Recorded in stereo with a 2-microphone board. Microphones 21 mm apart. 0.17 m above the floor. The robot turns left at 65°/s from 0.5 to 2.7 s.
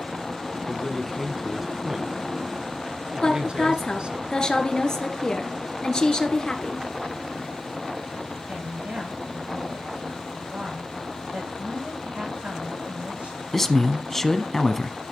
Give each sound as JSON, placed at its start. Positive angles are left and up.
{"t": 0.7, "sound": "a man speaking", "azimuth_deg": 45, "distance_m": 1.7}
{"t": 3.2, "sound": "a woman speaking", "side_deg": 35, "distance_m": 2.0}
{"t": 8.5, "sound": "a woman speaking", "side_deg": -80, "distance_m": 8.5}
{"t": 13.5, "sound": "a man speaking", "side_deg": 20, "distance_m": 1.0}